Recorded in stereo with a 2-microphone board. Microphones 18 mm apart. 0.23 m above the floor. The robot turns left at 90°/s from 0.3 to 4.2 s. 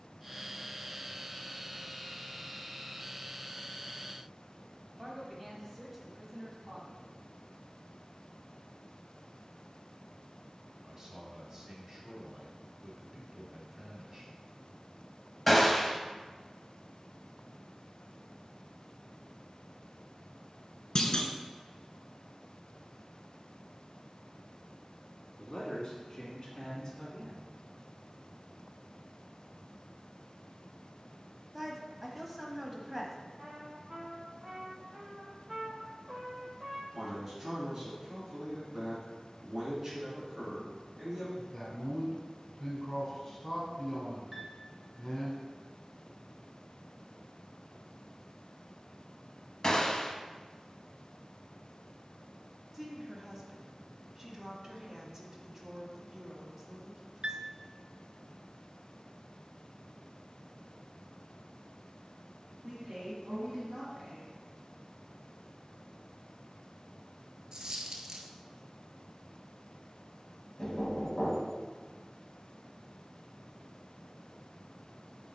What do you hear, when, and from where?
5.0 s a man speaking: 15° left (ahead or behind), 1.5 m
10.8 s a man speaking: 25° right (ahead or behind), 1.7 m
15.5 s a gunshot: 10° left (ahead or behind), 0.8 m
20.9 s a clunk: 45° left (ahead or behind), 0.7 m
25.4 s a man speaking: 55° left (ahead or behind), 2 m
31.5 s a woman speaking: 10° right (ahead or behind), 1.2 m
33.4 s a trumpet: 25° right (ahead or behind), 1.5 m
36.9 s a man speaking: 20° right (ahead or behind), 2.5 m
41.4 s a man speaking: 20° left (ahead or behind), 1.4 m
44.3 s a piano: 5° right (ahead or behind), 1.5 m
49.6 s a gunshot: 40° left (ahead or behind), 0.7 m
52.7 s a woman speaking: 20° right (ahead or behind), 1.4 m
57.2 s a piano: 75° right (ahead or behind), 0.5 m
62.6 s a woman speaking: 20° right (ahead or behind), 1.5 m
67.5 s a dropped coin: 35° right (ahead or behind), 1.0 m
70.6 s knocking: 35° left (ahead or behind), 0.8 m